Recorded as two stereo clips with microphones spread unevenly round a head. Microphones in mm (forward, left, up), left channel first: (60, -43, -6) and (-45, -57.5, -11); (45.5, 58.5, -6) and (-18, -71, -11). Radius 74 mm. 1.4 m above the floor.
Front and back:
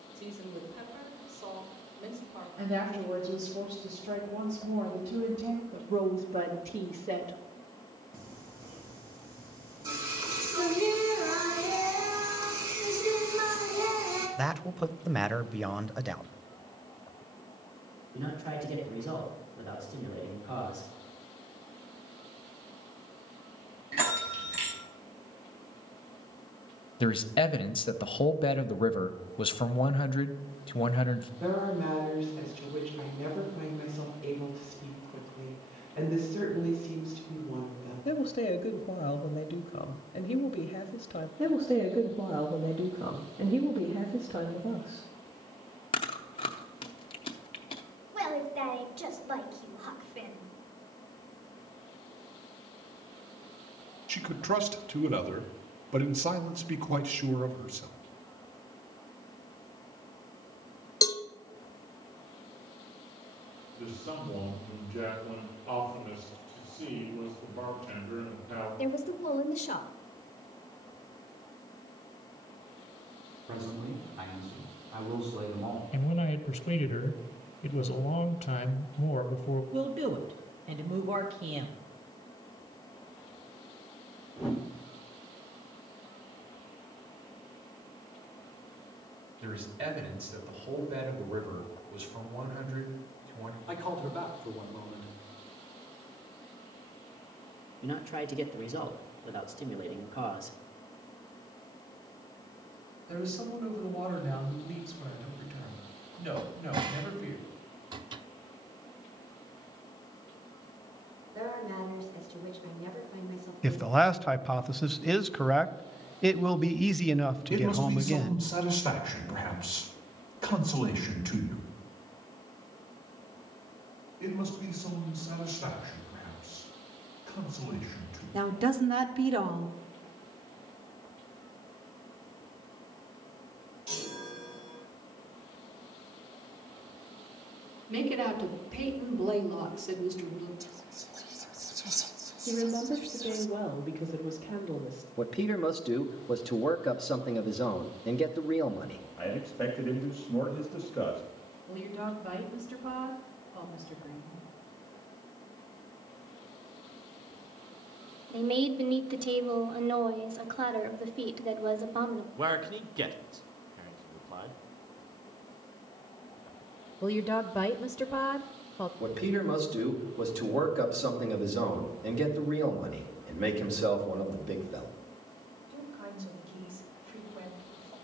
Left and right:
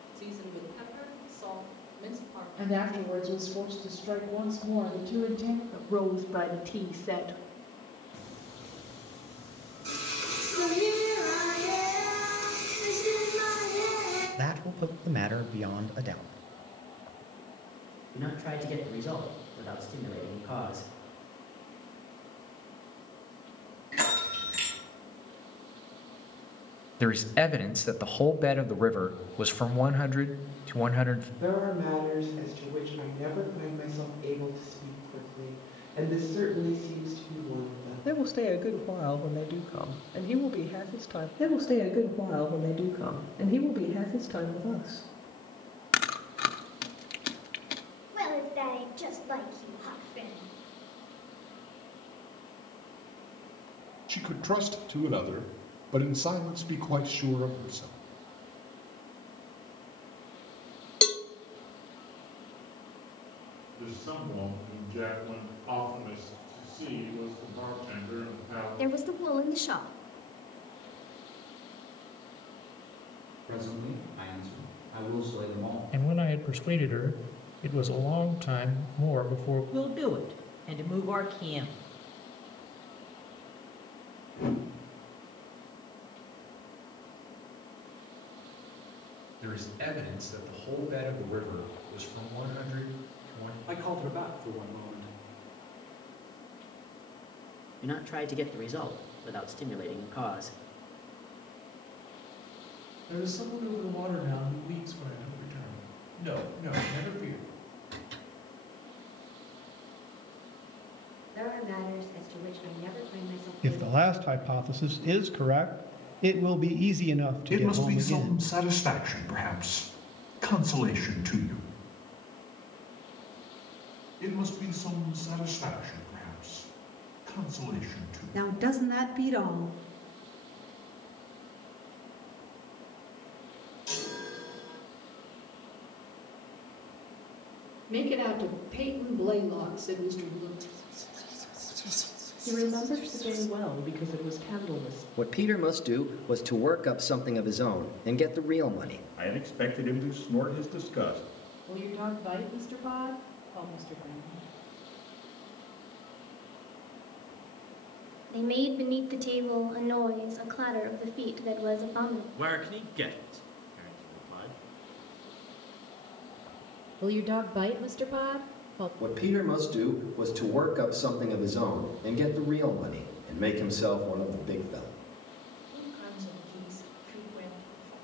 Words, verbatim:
seasoned with pepper, salt, minced parsley. And afterwards was forced to strike once more the two and ten. The rosebud tea said. So here I am, this is my head. That will put the matter beyond a doubt. Do not try to get the result without stimulating the cause. There is evidence that the whole bed of the river was from one hundred to one hundred. There are matters as to which I never find myself able to speak quickly, and this certainly seems to be one of them. They will stay a good while when they do come, and he will be half his time. They will stay a good while when they do come, and he will be half his time with us. Well, if that ain't just like you, Huck Finn. She could trust to another, but in silence be quite sure of herself. The someone whom Jacqueline oftenest to see was the bartender in the palace. There was the wool in the shop. Presently, I answered, I will slay them all. And when I had persuaded her, it was a long time more before we'll do it, and to move our camp. There is evidence that the whole bed of the river was from one hundred to one hundred. I called her back for one moment. Do not try to get the result without stimulating the cause. There is someone over the water now who leads when I don't return. No, no, never fear. There are matters as to which I never find myself. If the last hypothesis is correct, it will be easy enough to it get home again. It must be some satisfaction, perhaps. Consolation to you. It must be some satisfaction, perhaps. Consolation to you. Now, doesn't that beat all? Make it out to Peyton Blaylock, said Mister Woods. He remembered the day well because it was Candlemas. What Peter must do was to work up something of his own and get the real money. I had expected him to snort his disgust. Will your dog bite, Mister Bob? Oh, Mister Brown. They made beneath the table a noise, a clatter of the feet that was abominable. Where can he get it? Harrington replied. Will your dog bite, Mister Bob? What Peter must do was to work up something of his own and get the real money and make himself one of the big fellas.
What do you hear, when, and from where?
0.1 s a woman speaking: 165° right, 4.5 m; by 2.5 s 175° left, 4.5 m
2.6 s a woman speaking: straight behind, 2 m
5.7 s a woman speaking: 140° left, 1.5 m
8.1 s singing: 130° right, 3 m
14.4 s a man speaking: 85° right, 0.6 m
18.1 s a man speaking: 135° left, 2.5 m
23.9 s a bell: 145° right, 5 m
27.0 s a man speaking: 15° right, 0.6 m
31.4 s a woman speaking: 165° right, 5 m
38.0 s a woman speaking: 10° left, 0.7 m
41.4 s a woman speaking: 140° left, 1.1 m
45.9 s chewing: 55° left, 0.6 m
48.1 s a woman speaking: 155° right, 3 m
54.1 s a man speaking: 175° right, 1.0 m
61.0 s a cowbell: 15° right, 0.6 m
63.8 s a man speaking: straight behind, 4 m
68.8 s a woman speaking: 40° left, 0.8 m
73.5 s a man speaking: 155° right, 2.5 m
75.9 s a man speaking: 15° left, 0.8 m
79.7 s a man speaking: 155° left, 0.8 m
84.4 s a whoosh: 100° left, 1.0 m
89.4 s a man speaking: 150° right, 4 m
93.7 s a man speaking: 170° left, 4.5 m
97.8 s a man speaking: 145° left, 1.4 m
103.1 s a woman speaking: straight behind, 5.5 m
106.4 s a cupboard door: 130° right, 0.6 m
111.3 s a woman speaking: 135° right, 5.5 m
113.6 s a man speaking: 80° right, 0.6 m
117.5 s a man speaking: 130° left, 2 m
124.2 s a man speaking: 140° left, 3.5 m
128.3 s a woman speaking: 140° right, 1.0 m
133.9 s a chime: 130° left, 3 m
137.9 s a woman speaking: 160° right, 3 m
140.6 s whispering: 115° right, 1.1 m
142.5 s a woman speaking: 150° left, 2.5 m
145.2 s a man speaking: 100° left, 0.6 m
149.2 s a man speaking: 95° left, 1.1 m
151.7 s a woman speaking: 165° left, 3 m
158.3 s a woman speaking: 135° right, 0.9 m
162.4 s a man speaking: 125° right, 0.8 m
167.0 s a woman speaking: 70° right, 0.5 m
169.0 s a man speaking: 175° left, 2.5 m
175.7 s a woman speaking: 150° right, 3.5 m